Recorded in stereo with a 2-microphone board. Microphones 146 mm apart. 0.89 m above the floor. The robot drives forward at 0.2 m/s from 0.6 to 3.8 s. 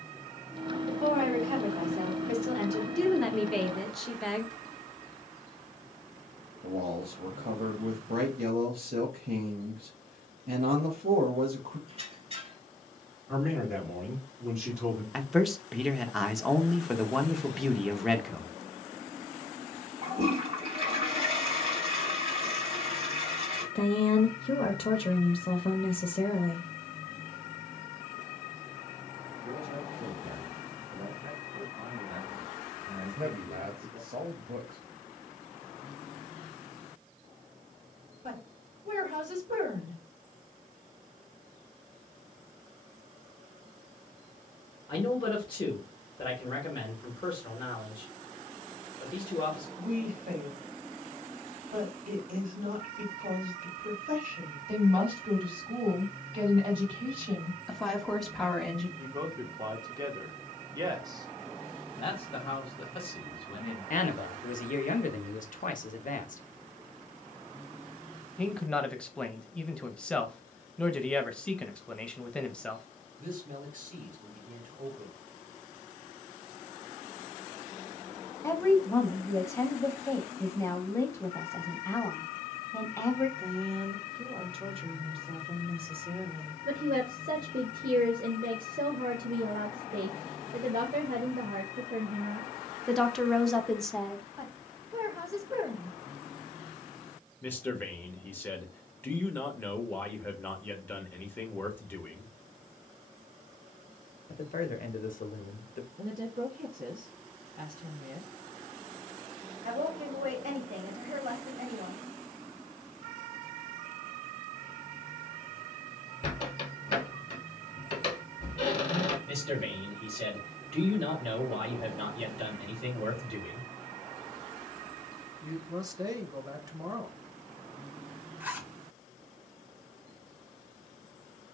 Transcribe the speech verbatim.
Before I recovered myself, Crystal entered. Do let me bathe it, she begged. The walls were covered with bright yellow silk hangings, and on the floor was a... Her manner that morning, when she told him... At first, Peter had eyes only for the wonderful beauty of Redcoat. Diane, you are torturing yourself unnecessarily. Heavy, lads. It's a solid book. But warehouses burn. I know but of two that I can recommend from personal knowledge. But these two officers... We fail. But it is not because the profession. They must go to school, get an education. A five horsepower engine. We both replied together, yes. And that's the house the Hussies went in. Annabelle, who was a year younger than you, is twice as advanced. Hayne could not have explained, even to himself, nor did he ever seek an explanation within himself. This smell exceeds when we began to open. Every woman who attends this case is now linked with us as an ally. And every... Diane, you are torturing yourself unnecessarily. But you wept such big tears and begged so hard to be allowed to stay that the doctor hadn't the heart to turn him out. The doctor rose up and said, But warehouses burn. Mister Vane, he said, do you not know why you have not yet done anything worth doing? At the further end of the saloon, the... And the dead broke hips, asked Henriette. I won't give away anything, and to her less than anyone. Mister Vane, he said, do you not know why you have not yet done anything worth doing? You must stay and go back tomorrow.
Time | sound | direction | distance
0.9 | a woman speaking | 55° right (ahead or behind) | 1.7 m
3.0 | a woman speaking | centre (ahead or behind) | 0.6 m
6.6 | a man speaking | 75° right (ahead or behind) | 0.7 m
11.9 | a squeak | 45° right (ahead or behind) | 1.0 m
13.3 | a man speaking | 10° right (ahead or behind) | 1.4 m
15.1 | a man speaking | centre (ahead or behind) | 0.6 m
20.0 | a toilet flushing | 45° right (ahead or behind) | 2.5 m
23.8 | a woman speaking | 35° left (ahead or behind) | 0.5 m
29.4 | a man speaking | 35° right (ahead or behind) | 2 m
33.0 | a man speaking | 70° right (ahead or behind) | 0.7 m
38.2 | a woman speaking | 55° right (ahead or behind) | 2.0 m
44.9 | a man speaking | 30° left (ahead or behind) | 1.2 m
49.8 | a woman speaking | 65° right (ahead or behind) | 1.9 m
54.7 | a woman speaking | 40° right (ahead or behind) | 2.5 m
57.7 | a woman speaking | centre (ahead or behind) | 1.0 m
59.0 | a man speaking | 25° right (ahead or behind) | 1.0 m
62.0 | a man speaking | 40° left (ahead or behind) | 1.2 m
63.9 | a man speaking | 60° left (ahead or behind) | 0.6 m
68.4 | a man speaking | 5° left (ahead or behind) | 0.5 m
73.2 | a man speaking | 65° right (ahead or behind) | 1.9 m
78.4 | a woman speaking | 20° left (ahead or behind) | 0.7 m
83.4 | a woman speaking | 40° right (ahead or behind) | 1.1 m
86.7 | a woman speaking | 65° right (ahead or behind) | 0.6 m
92.9 | a woman speaking | centre (ahead or behind) | 0.6 m
94.4 | a woman speaking | 20° right (ahead or behind) | 1.3 m
97.4 | a man speaking | 10° left (ahead or behind) | 0.8 m
104.3 | a man speaking | 65° left (ahead or behind) | 0.7 m
106.0 | a woman speaking | 70° right (ahead or behind) | 1.0 m
109.6 | a woman speaking | 55° right (ahead or behind) | 2 m
116.2 | a squeak | 35° left (ahead or behind) | 1.3 m
119.3 | a man speaking | 45° right (ahead or behind) | 2 m
125.4 | a man speaking | 25° right (ahead or behind) | 0.7 m
128.4 | a zipper | 10° right (ahead or behind) | 0.7 m